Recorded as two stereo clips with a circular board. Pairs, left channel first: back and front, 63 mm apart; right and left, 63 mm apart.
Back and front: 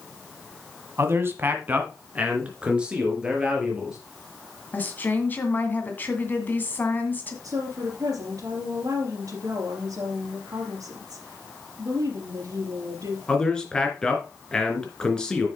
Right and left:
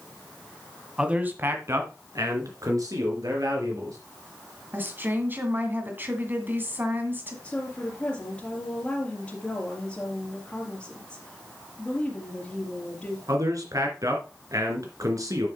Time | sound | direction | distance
1.0 | a man speaking | 20° left | 1.5 m
4.7 | a woman speaking | 135° left | 2 m
7.4 | a woman speaking | 30° right | 3.5 m
13.3 | a man speaking | 105° left | 2.5 m